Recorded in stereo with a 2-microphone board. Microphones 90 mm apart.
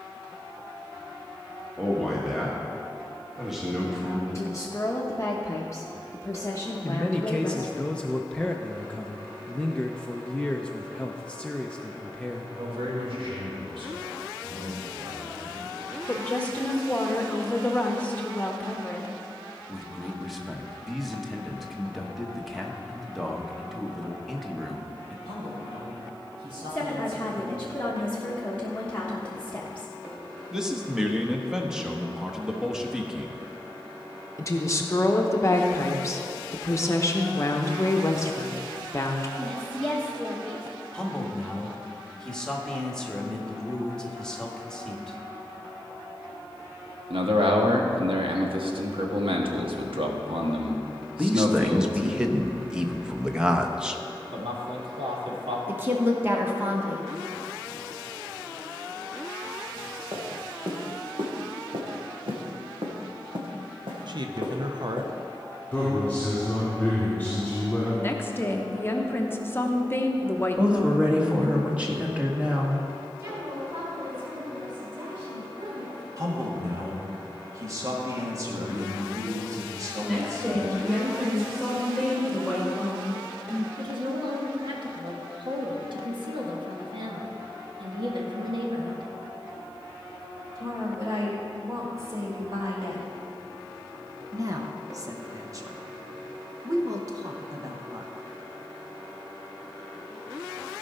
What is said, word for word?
Oh, why that? That is a note from... To the skirl of the bagpipes, the procession... In many cases, those who apparently recovered lingered for years with health seriously impaired. Put just enough water over the runts to well cover it. With great respect, these attendants conducted the cat and the dog into a little anteroom. Stefan Arkadyevich put on his fur coat and went out onto the steps. This is merely an event shown on the part of the Bolsheviki. To the skirl of the bagpipes, the procession wound way westward, bound. Yes, yes, dear. Humbled now, he sought the answer amid the ruins of his self-conceit. Another hour, and their amethyst and purple mantles would drop upon them. These Snow things be hidden, even from the gods. The kid looked at her fondly. She had given her heart. God says not been since you left. Next day, the young prince saw in vain the white. Both were ready for her when she entered now. Humbled now, he sought the answer of the reveals of his soul. Next day, the young prince saw in vain the white throne. It was no longer practicable wholly to conceal them from the family, and even from the neighborhood. Tara, but I won't say goodbye yet. Now, said Prince, we will talk about love.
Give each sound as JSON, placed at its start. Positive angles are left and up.
{"t": 1.8, "sound": "a man speaking", "side_deg": -5, "distance_m": 1.4}
{"t": 4.3, "sound": "a woman speaking", "side_deg": 35, "distance_m": 0.8}
{"t": 6.8, "sound": "a man speaking", "side_deg": 10, "distance_m": 0.5}
{"t": 12.6, "sound": "a man speaking", "side_deg": -75, "distance_m": 4.0}
{"t": 16.1, "sound": "a woman speaking", "side_deg": 15, "distance_m": 1.3}
{"t": 19.7, "sound": "a man speaking", "side_deg": 0, "distance_m": 1.2}
{"t": 25.2, "sound": "a man speaking", "side_deg": -70, "distance_m": 3.5}
{"t": 26.7, "sound": "a woman speaking", "side_deg": 15, "distance_m": 1.2}
{"t": 30.5, "sound": "a man speaking", "side_deg": -5, "distance_m": 1.1}
{"t": 34.4, "sound": "a woman speaking", "side_deg": 35, "distance_m": 0.9}
{"t": 39.4, "sound": "a woman speaking", "side_deg": 10, "distance_m": 1.2}
{"t": 40.9, "sound": "a man speaking", "side_deg": 10, "distance_m": 1.5}
{"t": 47.1, "sound": "a man speaking", "side_deg": -75, "distance_m": 1.3}
{"t": 51.2, "sound": "a man speaking", "side_deg": -10, "distance_m": 0.9}
{"t": 54.3, "sound": "a man speaking", "side_deg": -75, "distance_m": 1.9}
{"t": 55.7, "sound": "a woman speaking", "side_deg": -25, "distance_m": 1.4}
{"t": 60.1, "sound": "footsteps", "side_deg": -50, "distance_m": 3.0}
{"t": 64.1, "sound": "a man speaking", "side_deg": -55, "distance_m": 0.6}
{"t": 65.7, "sound": "a man speaking", "side_deg": 15, "distance_m": 2.5}
{"t": 67.9, "sound": "a woman speaking", "side_deg": 25, "distance_m": 0.9}
{"t": 70.6, "sound": "a woman speaking", "side_deg": -15, "distance_m": 1.8}
{"t": 73.2, "sound": "a woman speaking", "side_deg": -30, "distance_m": 4.0}
{"t": 76.2, "sound": "a man speaking", "side_deg": -35, "distance_m": 1.8}
{"t": 80.0, "sound": "a woman speaking", "side_deg": -5, "distance_m": 3.5}
{"t": 83.8, "sound": "a woman speaking", "side_deg": -60, "distance_m": 1.7}
{"t": 90.5, "sound": "a woman speaking", "side_deg": -35, "distance_m": 4.0}
{"t": 94.3, "sound": "a woman speaking", "side_deg": -40, "distance_m": 1.1}